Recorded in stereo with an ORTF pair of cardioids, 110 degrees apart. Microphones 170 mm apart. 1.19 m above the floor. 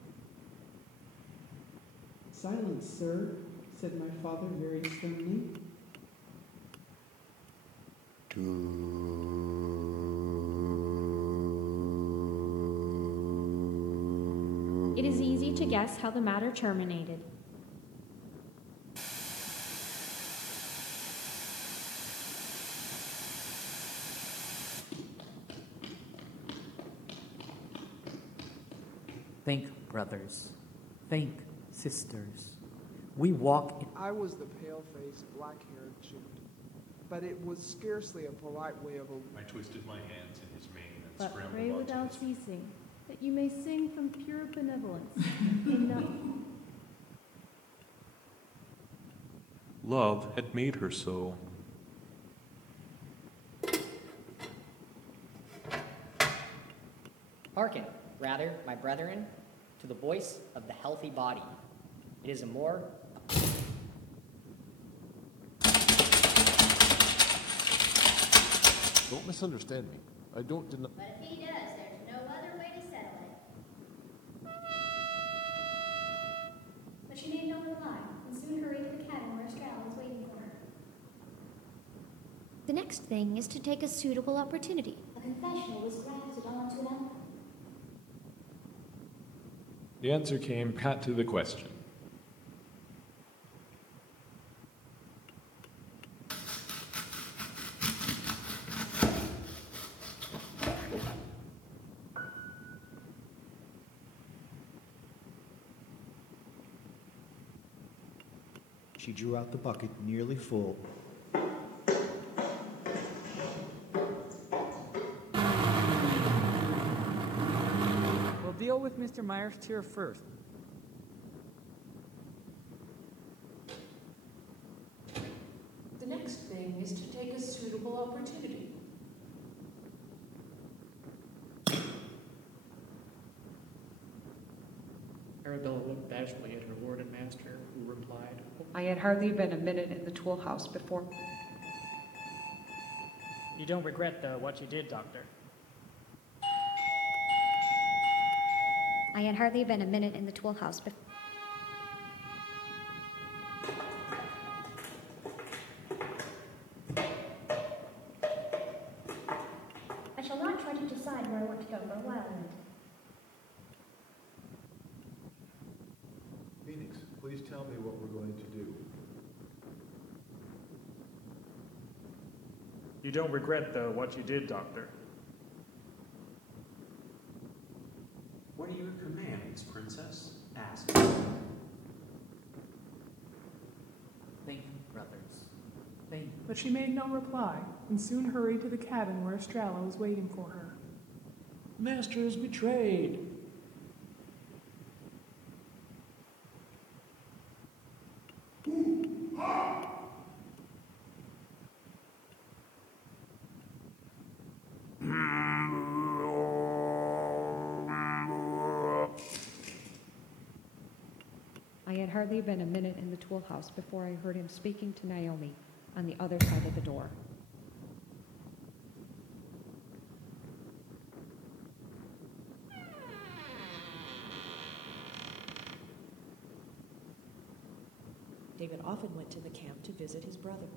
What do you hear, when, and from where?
2.3 s a woman speaking: 40° left, 1.4 m
4.8 s a finger snap: 45° right, 4.5 m
8.3 s singing: 65° right, 0.7 m
15.0 s a woman speaking: 35° left, 0.7 m
19.0 s a hiss: straight ahead, 2.5 m
24.9 s running footsteps: 45° left, 5 m
29.5 s a man speaking: 15° left, 0.6 m
34.0 s a woman speaking: 5° right, 0.9 m
39.3 s a man speaking: 5° right, 3 m
41.2 s a woman speaking: 55° left, 0.8 m
45.1 s a giggle: 70° left, 8 m
49.8 s a man speaking: 5° right, 0.9 m
53.6 s dishes clattering: 5° right, 1.5 m
57.6 s a man speaking: 45° right, 1.2 m
63.3 s tearing paper: 35° left, 2.5 m
65.6 s typing on a keyboard: 25° left, 1.0 m
69.1 s a man speaking: 25° left, 0.5 m
71.0 s a woman speaking: 65° left, 4 m
74.5 s a trumpet: 30° right, 0.7 m
77.1 s a woman speaking: 60° left, 6 m
82.7 s a woman speaking: 50° right, 0.6 m
85.2 s a woman speaking: 45° left, 3.5 m
90.0 s a man speaking: straight ahead, 1.0 m
96.3 s chopping: 5° left, 1.8 m
102.2 s a piano: 40° right, 2 m
109.0 s a man speaking: 45° left, 0.9 m
110.8 s footsteps: 60° left, 5 m
115.3 s a drill: 30° right, 2 m
118.4 s a man speaking: 20° right, 0.5 m
123.7 s a microwave: 40° right, 2.5 m
126.0 s a woman speaking: 20° right, 5 m
131.7 s breaking glass: 40° right, 6 m
135.4 s a man speaking: 65° right, 1.9 m
138.7 s a woman speaking: 5° right, 1.5 m
141.1 s an alarm clock: 65° left, 5.5 m
143.6 s a man speaking: 25° left, 1.0 m
146.4 s a doorbell: 40° left, 3 m
149.1 s a woman speaking: 60° left, 0.7 m
151.1 s a trumpet: 35° right, 6.5 m
153.6 s a rattle: 15° left, 3.5 m
160.2 s a woman speaking: 15° right, 4.5 m
166.7 s a man speaking: straight ahead, 3.5 m
173.0 s a man speaking: 20° left, 1.2 m
178.6 s a woman speaking: 20° left, 3.5 m
180.9 s a door slam: 10° right, 2.5 m
184.5 s a man speaking: 15° left, 2.0 m
186.5 s a woman speaking: 15° right, 1.4 m
191.8 s a man speaking: 45° right, 1.6 m
198.7 s a shout: straight ahead, 2 m
205.0 s singing: 15° left, 0.5 m
209.2 s crumpling: 55° left, 3 m
211.9 s a woman speaking: 45° left, 0.5 m
216.4 s a thud: straight ahead, 3 m
222.7 s a squeak: 40° right, 1.0 m
228.6 s a woman speaking: 45° right, 1.1 m